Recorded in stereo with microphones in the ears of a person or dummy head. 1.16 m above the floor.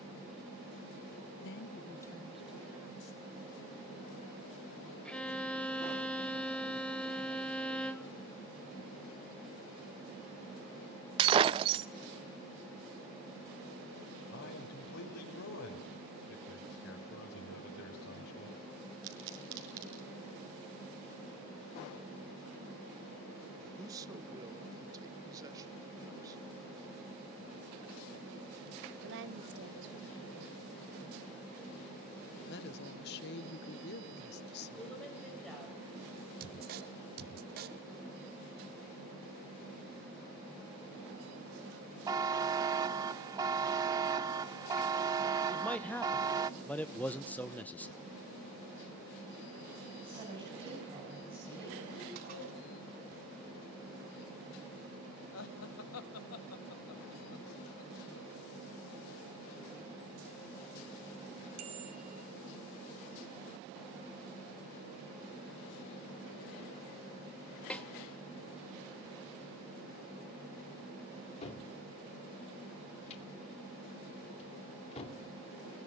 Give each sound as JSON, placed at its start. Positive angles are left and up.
{"t": 1.4, "sound": "a woman speaking", "side_deg": 65, "distance_m": 0.6}
{"t": 5.0, "sound": "a violin", "side_deg": 0, "distance_m": 0.9}
{"t": 11.2, "sound": "breaking glass", "side_deg": -25, "distance_m": 0.6}
{"t": 14.3, "sound": "a man speaking", "side_deg": 75, "distance_m": 5.0}
{"t": 19.0, "sound": "a pop", "side_deg": -70, "distance_m": 6.0}
{"t": 23.8, "sound": "a man speaking", "side_deg": -20, "distance_m": 1.2}
{"t": 29.0, "sound": "a woman speaking", "side_deg": -65, "distance_m": 1.3}
{"t": 32.5, "sound": "a woman speaking", "side_deg": 50, "distance_m": 0.9}
{"t": 34.8, "sound": "a woman speaking", "side_deg": 0, "distance_m": 7.0}
{"t": 36.4, "sound": "a man speaking", "side_deg": -50, "distance_m": 0.8}
{"t": 42.1, "sound": "a buzzer", "side_deg": -15, "distance_m": 0.7}
{"t": 45.5, "sound": "a man speaking", "side_deg": 5, "distance_m": 0.8}
{"t": 50.0, "sound": "a woman speaking", "side_deg": -25, "distance_m": 10.0}
{"t": 52.1, "sound": "dishes clattering", "side_deg": -50, "distance_m": 7.0}
{"t": 55.3, "sound": "laughter", "side_deg": 85, "distance_m": 1.5}
{"t": 61.6, "sound": "a bicycle bell", "side_deg": -85, "distance_m": 5.0}
{"t": 67.7, "sound": "a snare drum", "side_deg": 10, "distance_m": 1.0}
{"t": 71.4, "sound": "a cupboard door", "side_deg": 40, "distance_m": 2.0}